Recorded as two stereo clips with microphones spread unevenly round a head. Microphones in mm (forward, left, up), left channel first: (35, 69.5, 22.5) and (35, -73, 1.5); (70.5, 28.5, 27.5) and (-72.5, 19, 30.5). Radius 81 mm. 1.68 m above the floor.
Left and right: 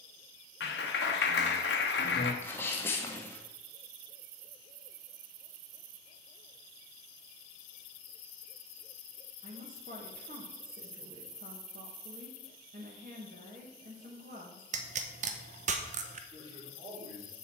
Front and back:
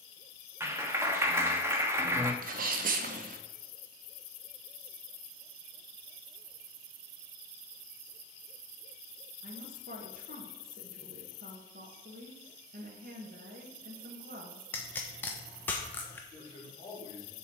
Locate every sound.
0.6 s a clap: 110° left, 1.2 m
2.4 s a sneeze: 165° left, 1.2 m
9.4 s a woman speaking: 140° right, 1.6 m
14.7 s a pop: 75° right, 0.9 m
16.3 s a man speaking: 35° right, 5 m